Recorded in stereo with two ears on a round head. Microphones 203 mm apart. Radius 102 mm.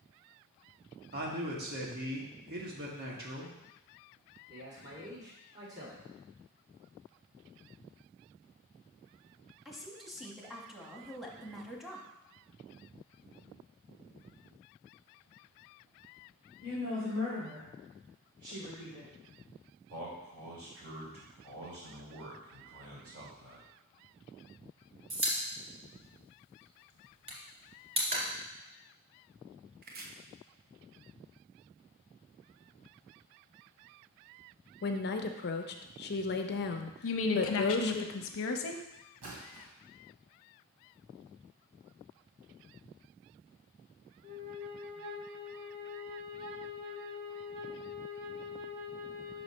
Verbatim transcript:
I knew it, said he. It is but natural. They ask my age, I tell it. I seem to see that after all, he'll let the matter drop. You know the murderer, she repeated. What caused her to pause in her work and glance up at? When night approached, she lay down. You mean in connection with the conspiracy?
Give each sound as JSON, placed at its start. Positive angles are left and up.
{"t": 1.1, "sound": "a man speaking", "side_deg": -45, "distance_m": 1.4}
{"t": 4.5, "sound": "a man speaking", "side_deg": -45, "distance_m": 2.5}
{"t": 9.7, "sound": "a woman speaking", "side_deg": 0, "distance_m": 1.3}
{"t": 16.6, "sound": "a woman speaking", "side_deg": -75, "distance_m": 3.0}
{"t": 19.9, "sound": "a man speaking", "side_deg": -70, "distance_m": 3.5}
{"t": 25.1, "sound": "a pop", "side_deg": -25, "distance_m": 2.0}
{"t": 29.8, "sound": "chopping", "side_deg": -40, "distance_m": 0.9}
{"t": 34.8, "sound": "a woman speaking", "side_deg": 50, "distance_m": 0.7}
{"t": 37.0, "sound": "a woman speaking", "side_deg": 65, "distance_m": 0.8}
{"t": 39.2, "sound": "a splash", "side_deg": -80, "distance_m": 2.5}
{"t": 44.2, "sound": "a flute", "side_deg": -40, "distance_m": 1.8}